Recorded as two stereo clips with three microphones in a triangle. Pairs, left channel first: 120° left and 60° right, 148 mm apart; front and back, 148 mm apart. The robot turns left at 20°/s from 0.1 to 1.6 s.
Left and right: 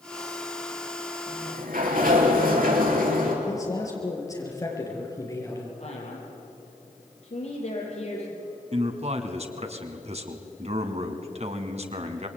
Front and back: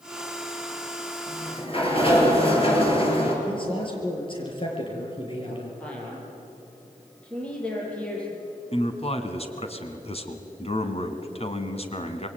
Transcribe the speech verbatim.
These last words had affected her, he made out in the fire. To me there appears... In reply to this pressing epistle, Durham wrote, telling Miss Berengaria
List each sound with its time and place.
1.3 s a sliding door: 40° right, 4.5 m; by 3.4 s 50° right, 4.5 m
3.5 s a man speaking: 55° left, 5.5 m
5.8 s a man speaking: 80° left, 8.5 m
8.7 s a man speaking: 35° right, 2.5 m